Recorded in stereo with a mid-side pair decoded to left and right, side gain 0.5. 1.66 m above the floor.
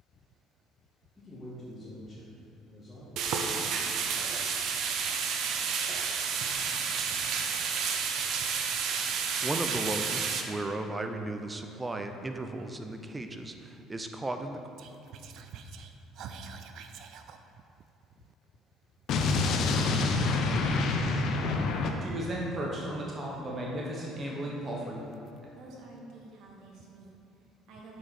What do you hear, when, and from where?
1.2 s a man speaking: 30° left, 1.9 m
3.2 s frying: 65° right, 0.7 m
9.4 s a man speaking: 15° right, 0.6 m
14.8 s whispering: 65° right, 0.6 m
19.1 s an explosion: 65° left, 0.6 m
22.0 s a man speaking: 30° right, 1.3 m
25.6 s a woman speaking: 70° right, 1.5 m